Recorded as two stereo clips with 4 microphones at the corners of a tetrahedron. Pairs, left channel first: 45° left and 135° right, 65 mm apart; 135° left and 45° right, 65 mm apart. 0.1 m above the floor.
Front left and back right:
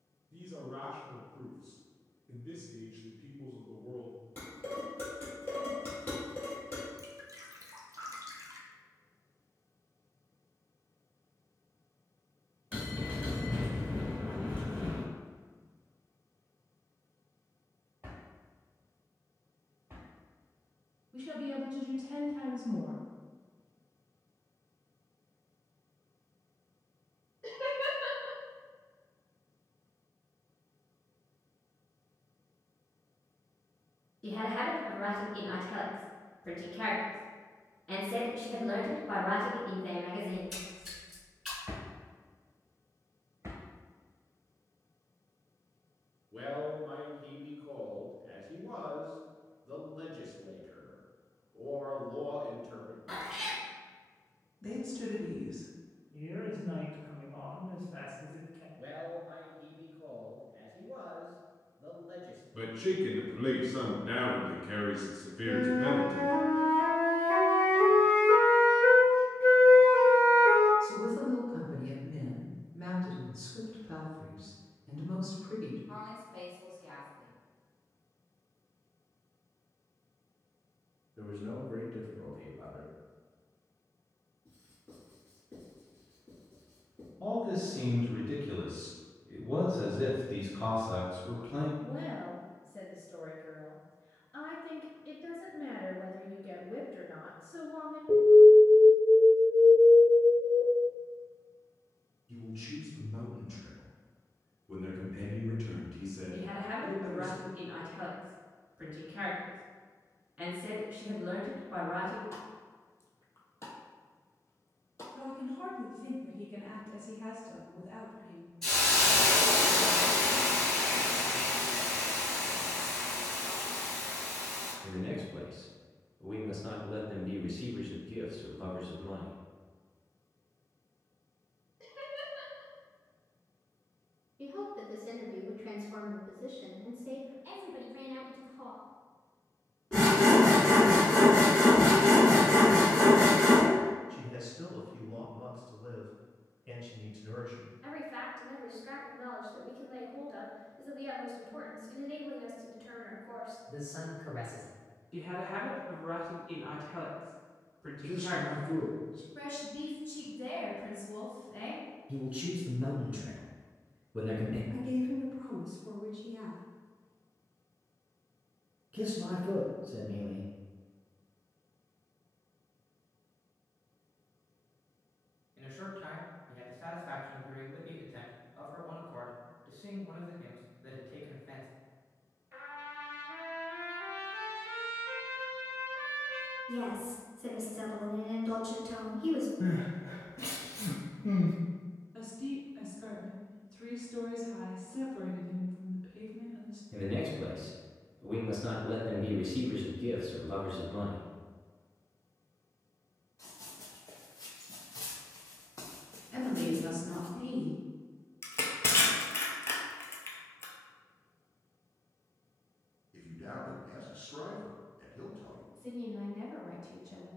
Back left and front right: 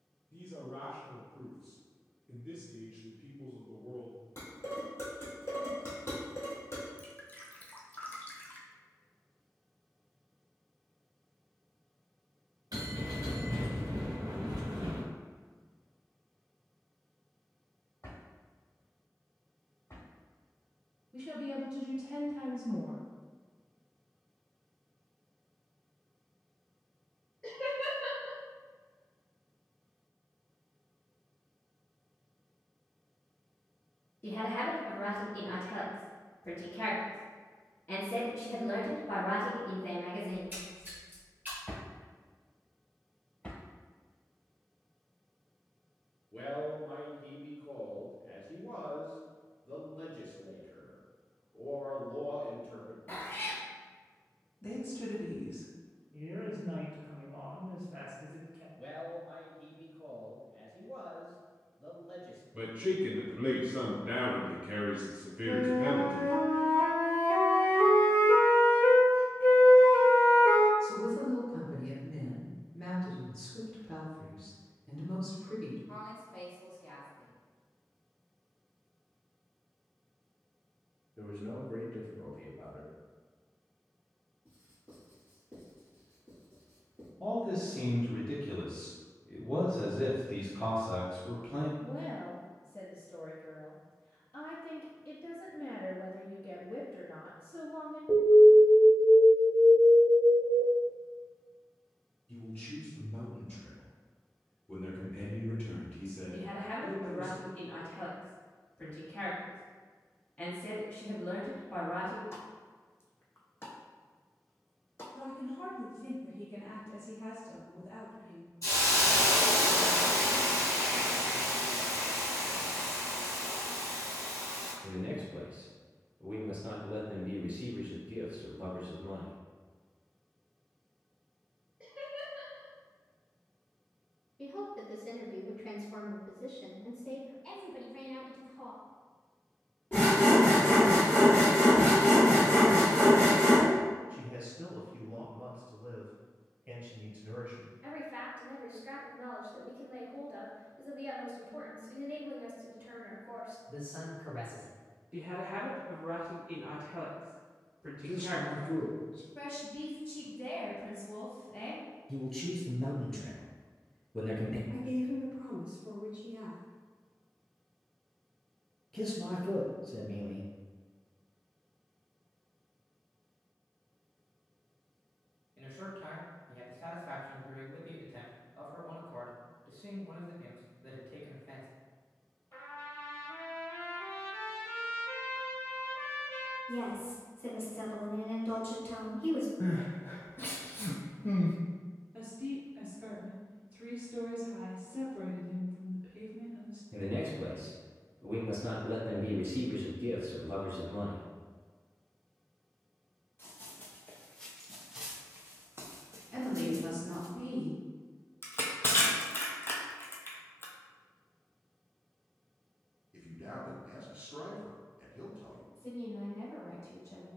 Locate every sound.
0.3 s a man speaking: 175° right, 1.8 m; by 4.3 s 15° left, 2.5 m
4.4 s dishes clattering: 100° left, 1.8 m
7.0 s dripping: 160° right, 0.6 m
12.7 s a bell: 30° right, 1.6 m
18.0 s a drawer: 170° left, 1.2 m
21.1 s a woman speaking: 85° right, 1.7 m
27.4 s laughter: 75° left, 1.4 m
34.2 s a woman speaking: 115° left, 1.3 m
40.3 s a splash: 55° right, 1.5 m
41.7 s a drawer: 160° right, 0.9 m
46.3 s a man speaking: 135° left, 1.1 m
53.1 s a cat meowing: 140° left, 0.6 m
54.6 s a woman speaking: 115° left, 1.3 m
56.1 s a woman speaking: 20° left, 1.1 m
58.8 s a man speaking: 165° right, 1.2 m
62.5 s a man speaking: 55° right, 1.2 m
65.5 s a flute: 95° left, 0.7 m
70.8 s a woman speaking: 85° left, 1.6 m
75.9 s a woman speaking: 105° left, 1.3 m
81.2 s a man speaking: 115° left, 1.2 m
84.5 s writing: 15° left, 1.9 m
87.2 s a man speaking: 75° left, 1.1 m
91.8 s a woman speaking: 95° left, 1.5 m
98.1 s an alarm: 165° right, 1.1 m
102.3 s a man speaking: 140° left, 1.6 m
106.3 s a woman speaking: 175° left, 1.6 m
112.3 s a pop: 85° left, 0.7 m
115.1 s a woman speaking: 105° left, 1.9 m
118.6 s a hiss: 125° left, 1.9 m
124.8 s a man speaking: 30° right, 1.1 m
131.8 s laughter: 60° right, 1.2 m
134.4 s a woman speaking: 165° right, 1.3 m
137.4 s a woman speaking: 165° right, 1.2 m
139.9 s sawing: 105° left, 1.9 m
144.1 s a man speaking: 60° right, 1.4 m
147.8 s a woman speaking: 30° right, 1.4 m
153.7 s a man speaking: 75° left, 1.6 m
155.1 s a woman speaking: 30° right, 1.1 m
158.0 s a man speaking: 100° left, 1.3 m
159.3 s a woman speaking: 85° left, 1.3 m
162.1 s a man speaking: 150° right, 1.2 m
164.7 s a woman speaking: 55° right, 1.1 m
168.9 s a man speaking: 150° right, 1.2 m
175.6 s a man speaking: 100° left, 1.4 m
182.5 s a trumpet: 170° left, 1.2 m
186.7 s a woman speaking: 140° left, 1.6 m
189.6 s crying: 85° left, 0.7 m
192.1 s a woman speaking: 20° right, 1.2 m
196.9 s a man speaking: 50° right, 1.8 m
203.4 s running footsteps: 85° left, 1.2 m; by 207.3 s 20° right, 1.5 m
206.3 s a woman speaking: 5° left, 1.8 m
208.4 s crushing: 90° left, 0.6 m
213.1 s a man speaking: straight ahead, 1.1 m
215.8 s a woman speaking: 140° left, 1.8 m